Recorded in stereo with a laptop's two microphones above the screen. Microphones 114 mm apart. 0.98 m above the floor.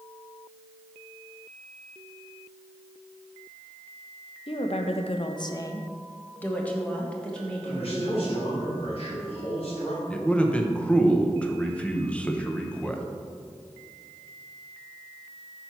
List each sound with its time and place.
4.5 s a woman speaking: 55° left (ahead or behind), 0.6 m; by 8.3 s 5° left (ahead or behind), 2.5 m
7.6 s a man speaking: 60° left (ahead or behind), 2 m
10.1 s a man speaking: 10° left (ahead or behind), 0.5 m